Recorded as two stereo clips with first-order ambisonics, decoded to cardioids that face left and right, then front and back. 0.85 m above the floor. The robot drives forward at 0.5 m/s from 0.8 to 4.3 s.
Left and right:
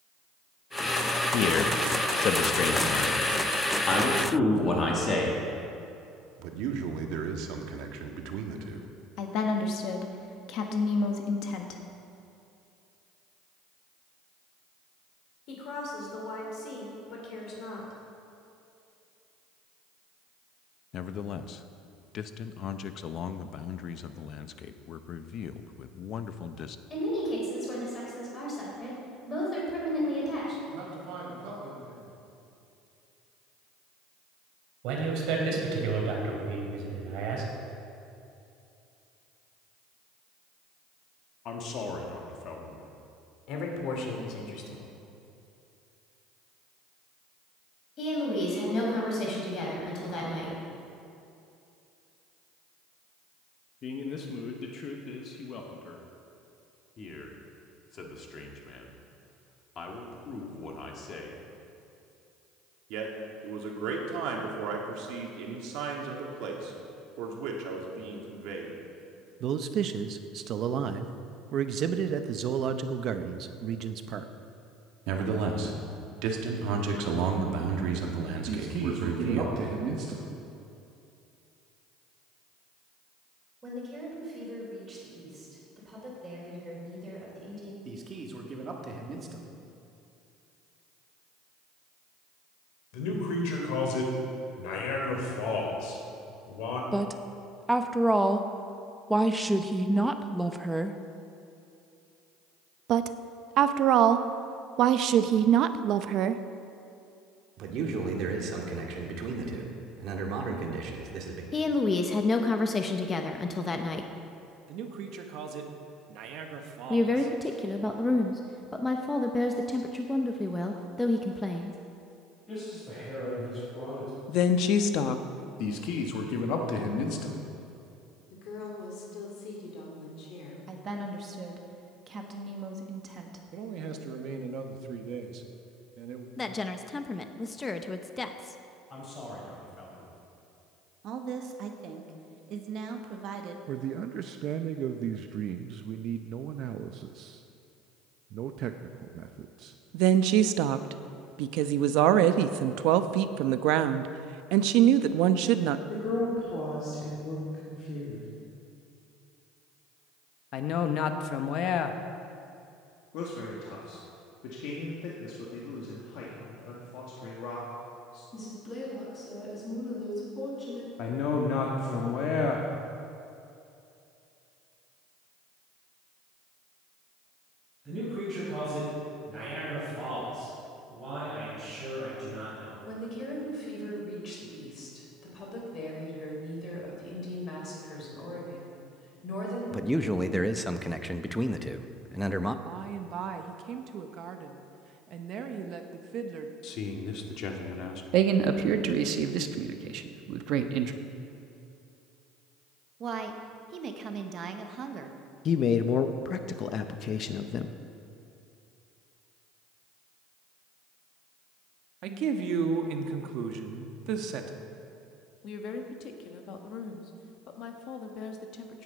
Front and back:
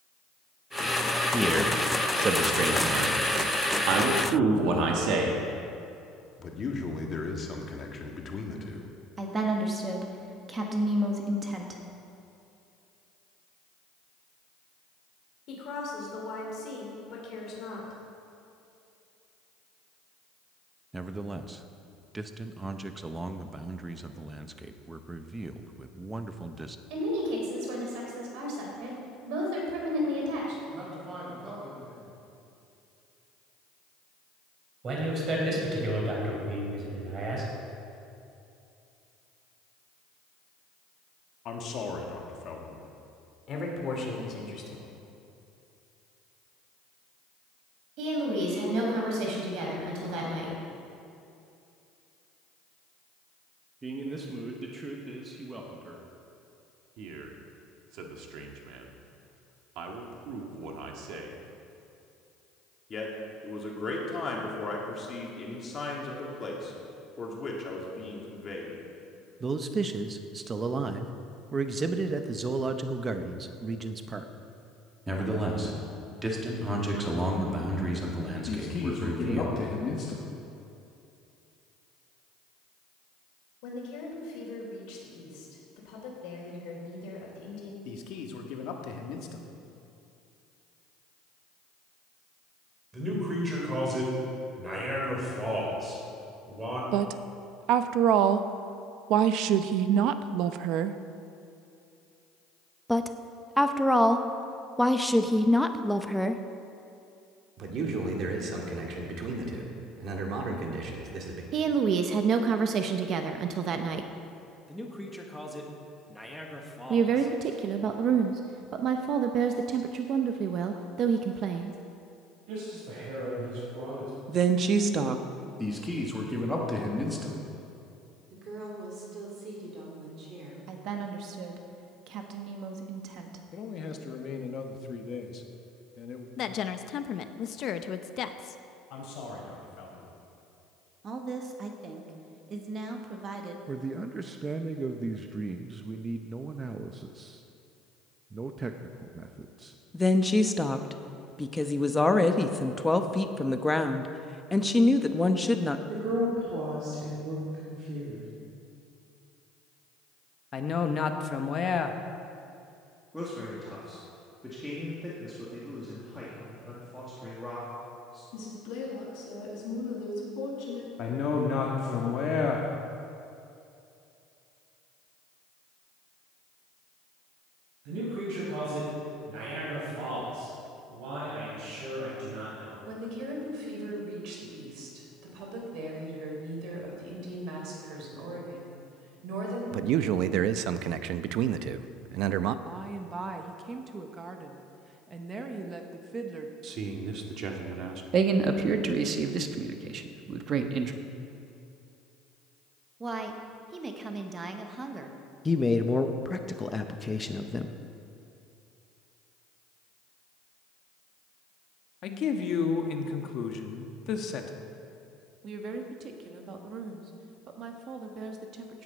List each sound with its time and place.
1.3 s a man speaking: 85° left, 1.0 m; by 5.4 s 155° left, 1.7 m
6.4 s a man speaking: 65° right, 1.4 m
9.2 s a woman speaking: 110° left, 1.5 m
15.5 s a woman speaking: 50° left, 2.5 m
20.9 s a man speaking: 110° left, 0.6 m
26.9 s a woman speaking: 160° left, 4 m
30.7 s a man speaking: 120° right, 5 m
34.8 s a man speaking: 120° right, 3.5 m
41.5 s a man speaking: 45° left, 1.9 m
43.5 s a man speaking: 60° left, 2.5 m
48.0 s a woman speaking: 145° left, 4 m
53.8 s a man speaking: 115° left, 1.2 m
57.0 s a man speaking: 150° left, 1.8 m
62.9 s a man speaking: 65° right, 2 m
69.4 s a man speaking: 120° right, 0.7 m
75.1 s a man speaking: 105° right, 1.9 m
78.5 s a man speaking: 55° right, 1.5 m
83.6 s a woman speaking: 10° right, 3 m
87.8 s a man speaking: 25° right, 1.7 m
92.9 s a man speaking: 105° left, 3 m
96.9 s a woman speaking: 175° right, 0.6 m
102.9 s a woman speaking: 90° right, 0.5 m
107.6 s a man speaking: 130° right, 2 m
111.5 s a woman speaking: 150° left, 0.7 m
114.7 s a man speaking: 90° right, 1.3 m
116.9 s a woman speaking: 170° left, 0.6 m
122.5 s a man speaking: 170° left, 5.5 m
124.3 s a woman speaking: 125° left, 0.8 m
125.6 s a man speaking: 90° left, 1.6 m
128.3 s a woman speaking: 125° left, 2.5 m
130.7 s a woman speaking: 155° right, 1.4 m
133.5 s a man speaking: 55° right, 1.2 m
136.4 s a woman speaking: 25° left, 0.6 m
138.9 s a man speaking: 30° left, 4.5 m
141.0 s a woman speaking: 125° right, 1.2 m
143.7 s a man speaking: 115° right, 0.5 m
149.9 s a woman speaking: 85° right, 0.6 m
155.9 s a woman speaking: 140° left, 2.5 m
160.5 s a man speaking: 60° left, 0.8 m
163.1 s a man speaking: 90° left, 1.8 m
168.3 s a woman speaking: 20° left, 6 m
171.0 s a man speaking: 50° left, 1.2 m
177.8 s a man speaking: 170° right, 5 m
182.9 s a woman speaking: 150° left, 3.5 m
189.7 s a man speaking: straight behind, 0.5 m
192.7 s a woman speaking: 120° right, 0.9 m
196.6 s a man speaking: 130° left, 1.5 m
198.1 s a man speaking: 125° right, 0.9 m
203.0 s a woman speaking: 120° right, 1.0 m
205.4 s a man speaking: 70° left, 0.6 m
212.0 s a man speaking: 50° right, 1.0 m
215.4 s a woman speaking: 130° left, 1.3 m